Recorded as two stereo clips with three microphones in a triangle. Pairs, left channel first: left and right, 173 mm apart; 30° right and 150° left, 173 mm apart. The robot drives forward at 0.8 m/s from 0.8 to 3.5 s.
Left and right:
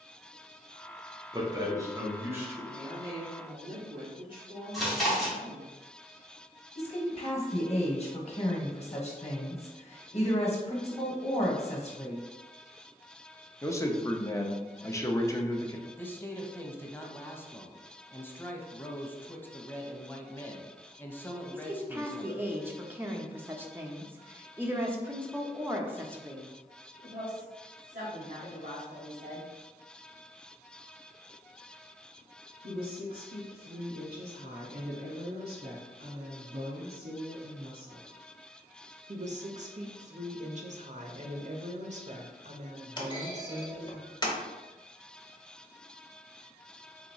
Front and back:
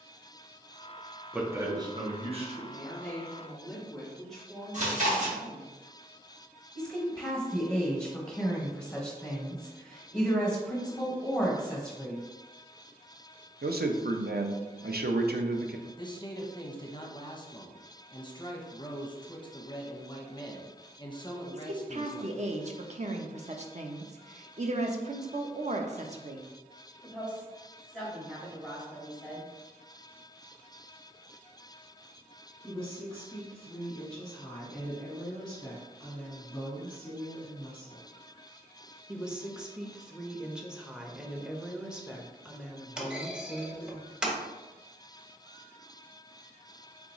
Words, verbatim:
But that is no use to me. They are made from a liquid which forms over time. He's getting past the age for caring for such things, either as principal or accessory. Go sit, Ferdinand. I shall return to the king. This state of things did not last long, and strife rose twixt the red and white men, and some of the He's getting redskins past the age for caring for such things, either as principal or accessory. Suppose something happened to Ross when he's dead. He was six feet three inches high and in every respect a man of bone, sinew, and muscle. He was six feet three inches high and in every respect a man of bone, sinew, and muscle.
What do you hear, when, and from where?
1.3 s a man speaking: 125° right, 0.8 m; by 2.6 s 165° right, 1.5 m
2.7 s a woman speaking: 100° right, 1.8 m; by 5.7 s 120° right, 1.9 m
4.7 s chewing: straight behind, 1.6 m
6.8 s a woman speaking: 55° left, 1.2 m
13.6 s a man speaking: 160° left, 0.6 m
15.9 s a man speaking: 15° left, 0.7 m
21.5 s a woman speaking: 165° right, 0.6 m
27.0 s a woman speaking: 130° right, 1.6 m
32.6 s a woman speaking: 115° right, 1.5 m
39.1 s a woman speaking: 125° right, 0.7 m
43.0 s a clunk: 70° left, 0.8 m